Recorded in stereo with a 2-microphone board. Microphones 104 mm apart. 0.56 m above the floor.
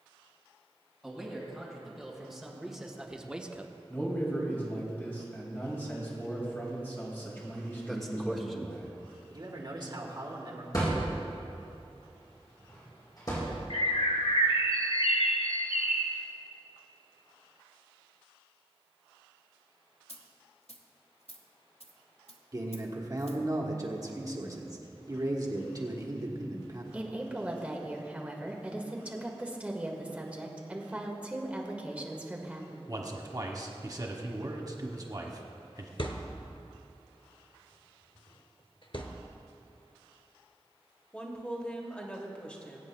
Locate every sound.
1.0 s a man speaking: centre (ahead or behind), 3 m; by 3.8 s 15° right (ahead or behind), 0.6 m
3.9 s a man speaking: 20° left (ahead or behind), 3 m
7.9 s a man speaking: centre (ahead or behind), 1.6 m
9.3 s a man speaking: 45° right (ahead or behind), 1.9 m
10.7 s a thud: 40° left (ahead or behind), 4.5 m
13.7 s a bird: 70° left (ahead or behind), 0.7 m
20.1 s a dropped coin: 80° left, 1.1 m
22.5 s a man speaking: 35° right (ahead or behind), 1.5 m
26.9 s a woman speaking: 15° right (ahead or behind), 1.6 m
32.9 s a man speaking: 40° right (ahead or behind), 1.3 m
36.0 s a thud: 55° left (ahead or behind), 1.0 m
41.1 s a woman speaking: 10° left (ahead or behind), 1.2 m